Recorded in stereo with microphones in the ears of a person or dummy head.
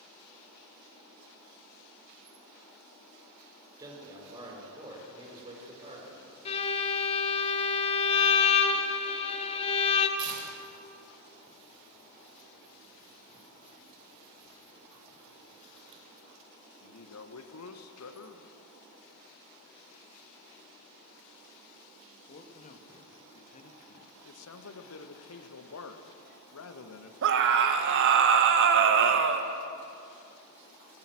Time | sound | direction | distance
3.8 | a man speaking | 20° right (ahead or behind) | 6.5 m
6.5 | a violin | 30° left (ahead or behind) | 1.4 m
10.2 | tearing paper | 30° right (ahead or behind) | 7 m
16.8 | a man speaking | 80° left | 2.0 m
22.3 | a man speaking | 40° left (ahead or behind) | 2.5 m
24.2 | a man speaking | 85° left | 1.9 m
27.2 | a scream | 60° right (ahead or behind) | 2 m